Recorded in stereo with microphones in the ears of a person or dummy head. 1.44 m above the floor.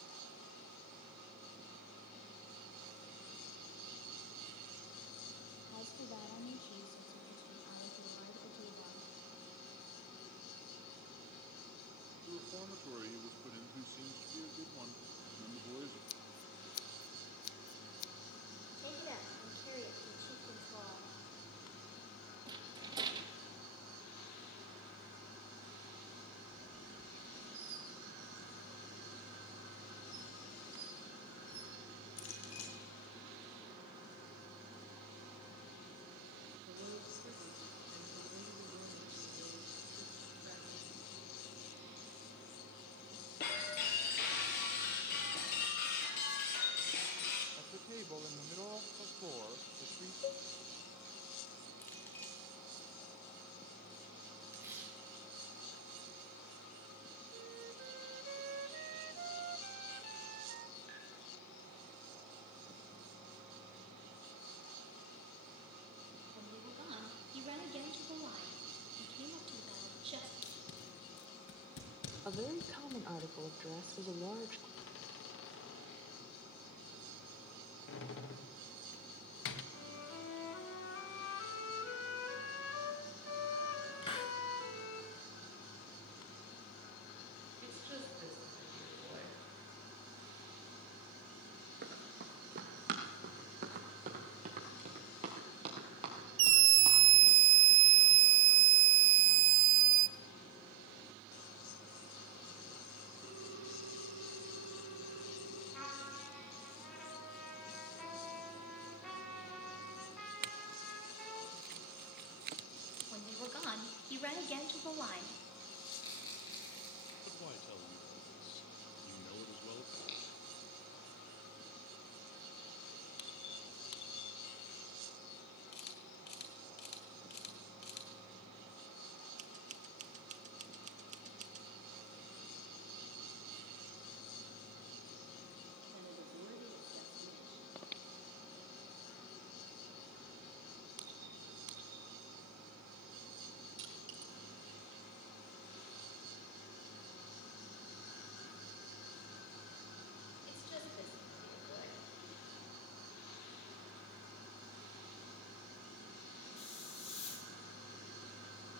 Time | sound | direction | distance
5.7 | a woman speaking | 75° left (ahead or behind) | 2 m
12.3 | a man speaking | 15° right (ahead or behind) | 0.8 m
16.1 | scissors | 80° left | 0.6 m
18.8 | a woman speaking | 20° left (ahead or behind) | 5 m
22.5 | a rattle | 25° right (ahead or behind) | 2 m
26.5 | a squeak | 20° right (ahead or behind) | 0.9 m
32.2 | a clink | 75° left (ahead or behind) | 4 m
36.7 | a woman speaking | 55° right (ahead or behind) | 2.5 m
43.4 | breaking glass | 55° left (ahead or behind) | 4.5 m
47.6 | a man speaking | 15° right (ahead or behind) | 0.9 m
50.2 | a cowbell | 25° left (ahead or behind) | 0.7 m
51.8 | a clink | 10° left (ahead or behind) | 3 m
54.5 | tearing paper | 15° right (ahead or behind) | 5.5 m
57.3 | a flute | 40° right (ahead or behind) | 0.5 m
60.9 | tapping | 5° left (ahead or behind) | 8 m
66.3 | a woman speaking | 30° right (ahead or behind) | 3.5 m
70.4 | tape being pulled | 70° left (ahead or behind) | 5.5 m
72.2 | a woman speaking | centre (ahead or behind) | 1.1 m
74.8 | a door slam | 70° left (ahead or behind) | 1.7 m
79.7 | a flute | 60° left (ahead or behind) | 3 m
84.0 | a hiss | 20° left (ahead or behind) | 1.0 m
87.6 | a woman speaking | 10° right (ahead or behind) | 8 m
91.8 | running footsteps | 55° right (ahead or behind) | 4 m
96.4 | a scream | 70° right (ahead or behind) | 1.1 m
103.2 | a ringtone | 80° left | 5 m
105.7 | a trumpet | 5° left (ahead or behind) | 6.5 m
110.4 | a clink | 50° right (ahead or behind) | 0.8 m
113.1 | a woman speaking | 10° left (ahead or behind) | 3.5 m
115.7 | crumpling | 20° left (ahead or behind) | 9 m
117.2 | a man speaking | 70° left (ahead or behind) | 0.5 m
119.9 | breathing | 60° left (ahead or behind) | 9 m
123.2 | a squeak | 25° left (ahead or behind) | 0.5 m
125.7 | a camera shutter | 50° left (ahead or behind) | 2 m
129.4 | scissors | 35° right (ahead or behind) | 0.6 m
135.9 | a woman speaking | 85° right | 2.5 m
137.8 | breathing | 10° left (ahead or behind) | 0.9 m
141.0 | a squeak | 65° right (ahead or behind) | 3 m
143.8 | crushing | 65° right (ahead or behind) | 5.5 m
150.5 | a woman speaking | 75° left (ahead or behind) | 7.5 m
156.6 | a hiss | 35° left (ahead or behind) | 5 m